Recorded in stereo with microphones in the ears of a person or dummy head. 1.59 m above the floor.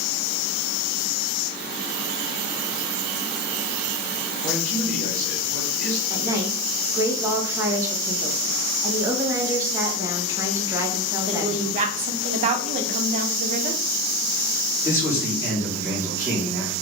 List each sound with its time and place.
4.4 s a man speaking: 5° left (ahead or behind), 1.6 m
6.1 s a woman speaking: 15° right (ahead or behind), 0.9 m
11.3 s a woman speaking: 40° right (ahead or behind), 0.5 m
14.8 s a man speaking: 10° right (ahead or behind), 1.3 m